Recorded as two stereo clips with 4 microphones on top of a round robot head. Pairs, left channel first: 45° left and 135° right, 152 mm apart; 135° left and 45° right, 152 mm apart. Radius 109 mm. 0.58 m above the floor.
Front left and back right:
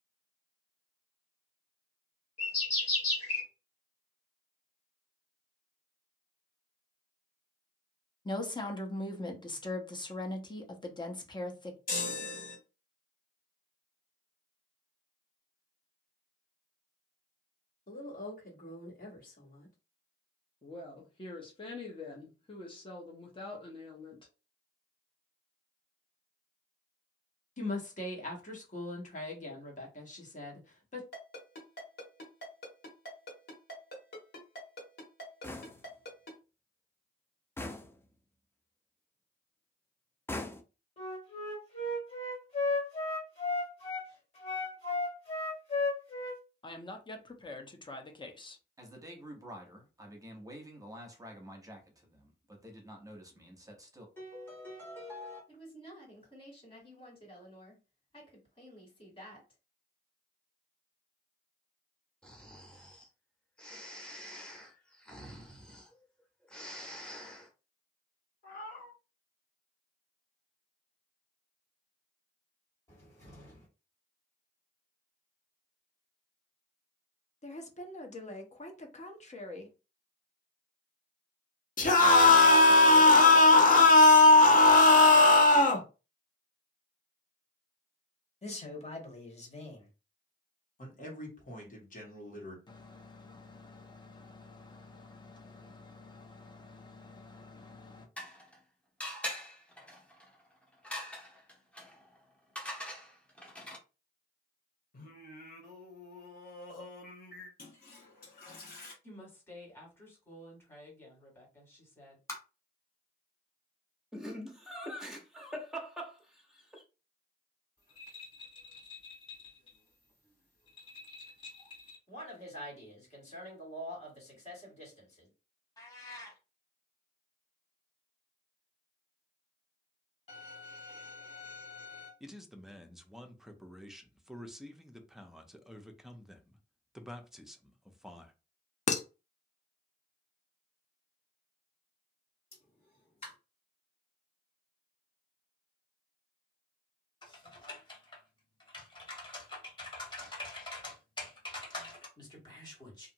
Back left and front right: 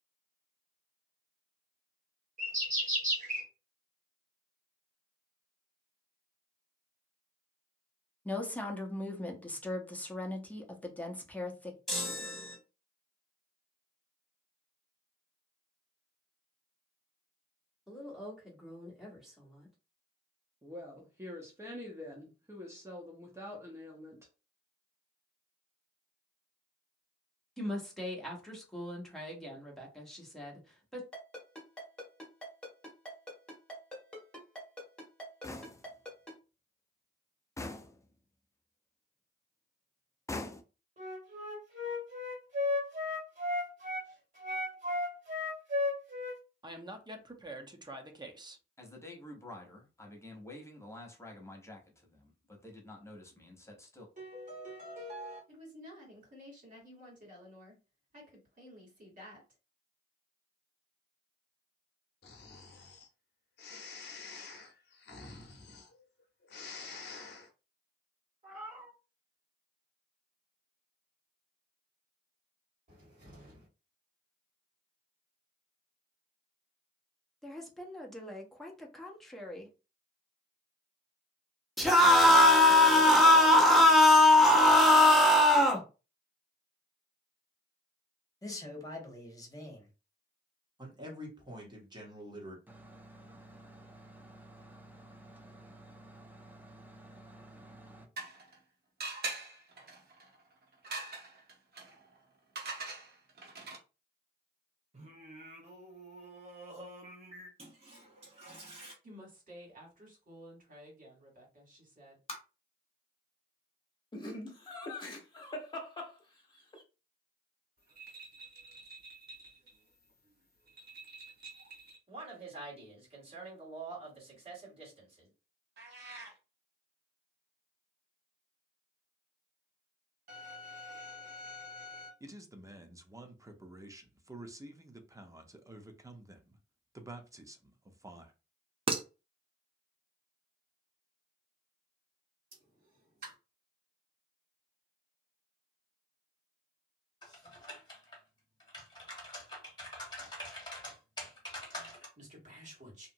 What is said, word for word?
No sound or movement disturbed the serenity of the dense pear thick. The little oak had grown ever so much. Well, here is Fanny then, who is seldom without an ailment. You must stay after school and try again, Rebecca, she said, but... I am not yet prepared to try the case. As the day grew brighter, I began waving the last rag of my jacket to them, but they did not notice me and sat still. It was not inclination that he wanted, Eleanor. I could plainly see that. There has been no delay, quite the contrary. This hope, I believe, is vain. On every point of general literature. You must stay after school and try again, Rebecca, she said. One of his ideas concerning the law of the successive distances. It is the man's one preparation for receiving the power to overcome them, the baptism of fire. Mister Bashwood,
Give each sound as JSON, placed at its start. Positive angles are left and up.
{"t": 2.4, "sound": "a bird", "azimuth_deg": -5, "distance_m": 1.9}
{"t": 8.2, "sound": "a woman speaking", "azimuth_deg": 65, "distance_m": 0.8}
{"t": 11.9, "sound": "a chime", "azimuth_deg": 50, "distance_m": 1.9}
{"t": 17.9, "sound": "a woman speaking", "azimuth_deg": 45, "distance_m": 1.6}
{"t": 20.6, "sound": "a woman speaking", "azimuth_deg": 20, "distance_m": 0.9}
{"t": 27.6, "sound": "a woman speaking", "azimuth_deg": 50, "distance_m": 1.3}
{"t": 31.1, "sound": "a ringtone", "azimuth_deg": 55, "distance_m": 1.3}
{"t": 35.4, "sound": "knocking", "azimuth_deg": 95, "distance_m": 0.5}
{"t": 41.0, "sound": "a flute", "azimuth_deg": -5, "distance_m": 2.0}
{"t": 46.6, "sound": "a woman speaking", "azimuth_deg": 5, "distance_m": 0.7}
{"t": 48.8, "sound": "a man speaking", "azimuth_deg": -175, "distance_m": 1.0}
{"t": 54.2, "sound": "a piano", "azimuth_deg": -30, "distance_m": 1.8}
{"t": 55.5, "sound": "a woman speaking", "azimuth_deg": -10, "distance_m": 2.0}
{"t": 62.2, "sound": "snoring", "azimuth_deg": 125, "distance_m": 0.7}
{"t": 68.4, "sound": "a cat meowing", "azimuth_deg": 10, "distance_m": 1.5}
{"t": 72.9, "sound": "a cupboard door", "azimuth_deg": -25, "distance_m": 2.0}
{"t": 77.4, "sound": "a woman speaking", "azimuth_deg": 50, "distance_m": 0.9}
{"t": 81.8, "sound": "a scream", "azimuth_deg": 45, "distance_m": 1.1}
{"t": 88.4, "sound": "a man speaking", "azimuth_deg": 75, "distance_m": 1.3}
{"t": 90.8, "sound": "a man speaking", "azimuth_deg": 15, "distance_m": 1.5}
{"t": 92.7, "sound": "a microwave", "azimuth_deg": 25, "distance_m": 0.7}
{"t": 98.2, "sound": "dishes clattering", "azimuth_deg": -40, "distance_m": 0.8}
{"t": 104.9, "sound": "singing", "azimuth_deg": 5, "distance_m": 0.8}
{"t": 107.6, "sound": "a toilet flushing", "azimuth_deg": 10, "distance_m": 1.3}
{"t": 109.0, "sound": "a woman speaking", "azimuth_deg": -30, "distance_m": 2.0}
{"t": 112.3, "sound": "tapping", "azimuth_deg": 105, "distance_m": 1.3}
{"t": 114.1, "sound": "laughter", "azimuth_deg": 140, "distance_m": 0.7}
{"t": 117.8, "sound": "a rattle", "azimuth_deg": -15, "distance_m": 1.9}
{"t": 122.1, "sound": "a man speaking", "azimuth_deg": 0, "distance_m": 2.0}
{"t": 125.8, "sound": "a cat meowing", "azimuth_deg": -25, "distance_m": 0.9}
{"t": 130.3, "sound": "a violin", "azimuth_deg": -10, "distance_m": 1.2}
{"t": 132.2, "sound": "a man speaking", "azimuth_deg": -55, "distance_m": 0.6}
{"t": 138.9, "sound": "dishes clattering", "azimuth_deg": 10, "distance_m": 0.5}
{"t": 142.5, "sound": "a pop", "azimuth_deg": -10, "distance_m": 1.8}
{"t": 147.2, "sound": "typing on a keyboard", "azimuth_deg": 85, "distance_m": 1.3}
{"t": 152.2, "sound": "a man speaking", "azimuth_deg": -15, "distance_m": 1.7}